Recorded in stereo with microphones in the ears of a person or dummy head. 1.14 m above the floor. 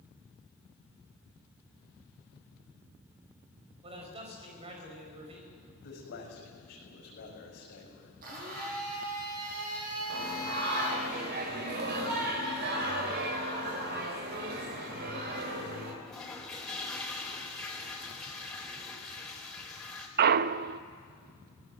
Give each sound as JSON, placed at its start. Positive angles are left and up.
{"t": 3.8, "sound": "a man speaking", "side_deg": -30, "distance_m": 5.5}
{"t": 5.8, "sound": "a man speaking", "side_deg": 60, "distance_m": 6.5}
{"t": 8.2, "sound": "a blender", "side_deg": -50, "distance_m": 9.0}
{"t": 10.1, "sound": "singing", "side_deg": -60, "distance_m": 4.0}
{"t": 16.1, "sound": "a toilet flushing", "side_deg": 5, "distance_m": 5.0}
{"t": 20.2, "sound": "a clunk", "side_deg": -55, "distance_m": 0.7}